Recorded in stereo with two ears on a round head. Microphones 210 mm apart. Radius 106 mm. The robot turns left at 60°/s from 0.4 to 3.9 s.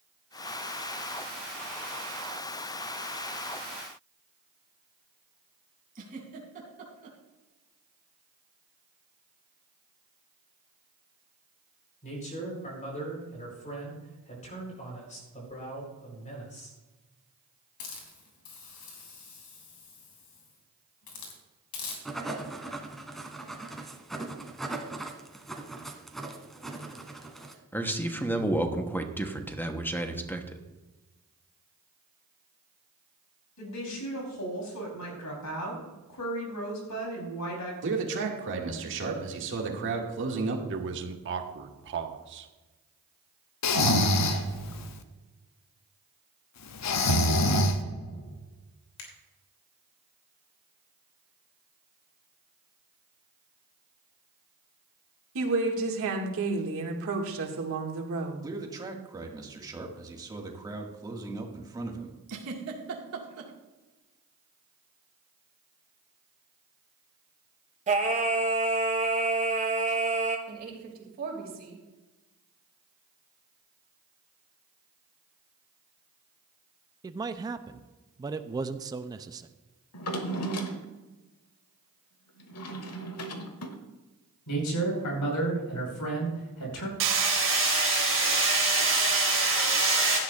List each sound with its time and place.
6.0 s a giggle: 35° right (ahead or behind), 3.5 m
12.0 s a man speaking: 30° left (ahead or behind), 4.5 m
17.8 s a hiss: 85° left, 3 m
22.1 s writing: centre (ahead or behind), 1.5 m
27.7 s a man speaking: 10° left (ahead or behind), 1.2 m
33.6 s a woman speaking: 75° left (ahead or behind), 4.5 m
37.8 s a man speaking: 50° right (ahead or behind), 2.5 m
40.7 s a man speaking: 50° right (ahead or behind), 1.6 m
43.6 s snoring: 75° left (ahead or behind), 0.9 m
49.0 s a finger snap: 75° left (ahead or behind), 3.5 m
55.4 s a woman speaking: 65° right (ahead or behind), 2.5 m
58.4 s a man speaking: 15° right (ahead or behind), 2 m
62.3 s a giggle: 65° right (ahead or behind), 2 m
67.9 s singing: 30° right (ahead or behind), 1.3 m
70.5 s a woman speaking: 40° right (ahead or behind), 3 m
77.0 s a man speaking: 15° right (ahead or behind), 0.6 m
79.9 s a drawer: 70° left (ahead or behind), 1.4 m
84.5 s a man speaking: 80° left, 5.5 m
87.0 s hammering: 55° right (ahead or behind), 2.5 m